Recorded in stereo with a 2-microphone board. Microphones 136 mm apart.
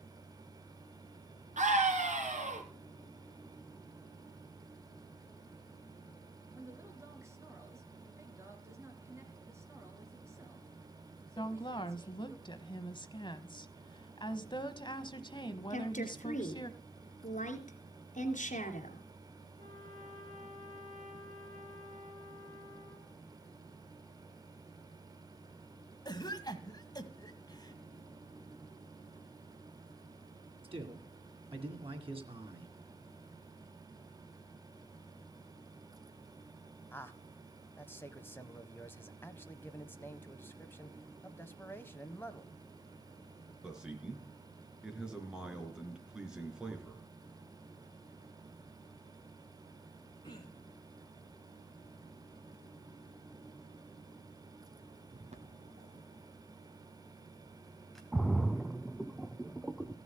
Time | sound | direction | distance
1.6 | a scream | 65° right (ahead or behind) | 3.5 m
6.5 | a woman speaking | 20° right (ahead or behind) | 3 m
11.4 | a woman speaking | 35° left (ahead or behind) | 1.1 m
15.7 | a woman speaking | 70° left (ahead or behind) | 2.5 m
19.6 | a trumpet | 65° right (ahead or behind) | 3 m
26.1 | a cough | 30° left (ahead or behind) | 1.7 m
30.6 | a man speaking | 40° right (ahead or behind) | 2.5 m
36.9 | a man speaking | 15° left (ahead or behind) | 1.0 m
43.6 | a man speaking | 5° right (ahead or behind) | 3 m
50.2 | throat clearing | 30° left (ahead or behind) | 2.5 m
55.1 | footsteps | 60° right (ahead or behind) | 2.5 m
58.1 | a splash | 5° right (ahead or behind) | 0.6 m